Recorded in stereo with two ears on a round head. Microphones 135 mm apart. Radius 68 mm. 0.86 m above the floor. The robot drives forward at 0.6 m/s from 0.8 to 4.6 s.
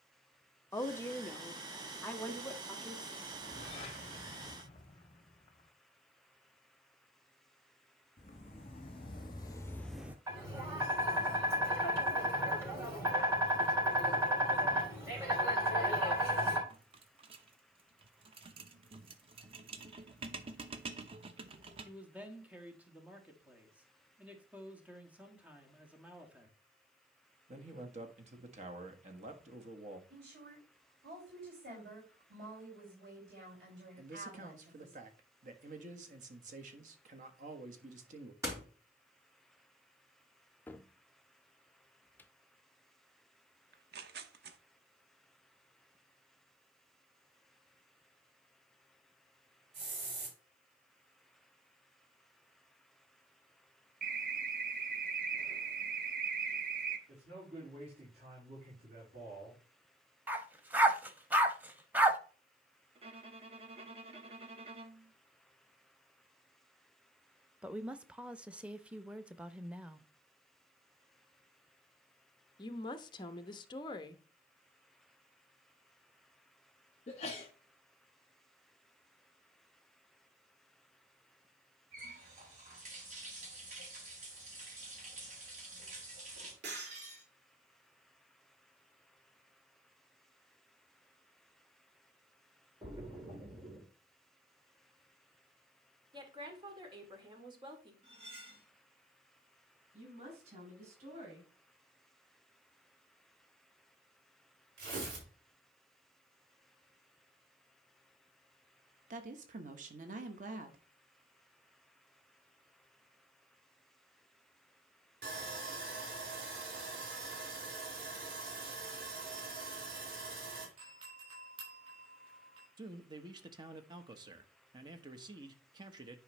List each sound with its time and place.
0.7 s a woman speaking: 20° left (ahead or behind), 0.9 m; by 3.1 s 10° left (ahead or behind), 2 m
3.2 s a whoosh: 50° left (ahead or behind), 1.5 m; by 5.7 s 30° left (ahead or behind), 2 m
8.2 s footsteps: 40° left (ahead or behind), 2.5 m; by 10.2 s 15° right (ahead or behind), 0.8 m
10.3 s tapping: 20° right (ahead or behind), 3.5 m
16.7 s a rattle: 35° right (ahead or behind), 0.8 m
21.9 s a man speaking: 10° right (ahead or behind), 1.5 m
27.5 s a man speaking: 45° right (ahead or behind), 1.4 m
30.1 s a woman speaking: 80° right, 5.5 m
34.0 s a man speaking: 55° right (ahead or behind), 1.4 m
38.4 s a door slam: 20° right (ahead or behind), 4 m
40.7 s a cupboard door: 10° left (ahead or behind), 0.6 m
43.7 s tearing paper: 80° right, 0.8 m
49.7 s a hiss: 75° right (ahead or behind), 5.5 m
54.0 s an alarm: 55° right (ahead or behind), 0.9 m
57.1 s a man speaking: 80° right, 5 m
60.3 s a dog barking: 10° right (ahead or behind), 0.9 m
63.0 s a violin: 40° right (ahead or behind), 1.0 m
67.6 s a woman speaking: 5° right (ahead or behind), 0.5 m
72.6 s a woman speaking: 30° left (ahead or behind), 0.8 m
77.1 s a sneeze: 45° left (ahead or behind), 1.7 m
81.9 s a running tap: 55° right (ahead or behind), 3.5 m
86.6 s breaking glass: 75° right (ahead or behind), 6 m
92.8 s a splash: 25° right (ahead or behind), 2.0 m
96.1 s a woman speaking: 30° right (ahead or behind), 2 m
98.0 s cutlery clinking: 40° right (ahead or behind), 3.5 m
99.9 s a woman speaking: 45° right (ahead or behind), 6 m
104.8 s tearing paper: 70° right (ahead or behind), 6 m
109.1 s a woman speaking: 55° right (ahead or behind), 1.1 m
115.2 s sawing: 65° right (ahead or behind), 2.5 m
120.8 s a doorbell: 40° right (ahead or behind), 5 m
122.8 s a man speaking: 30° right (ahead or behind), 0.9 m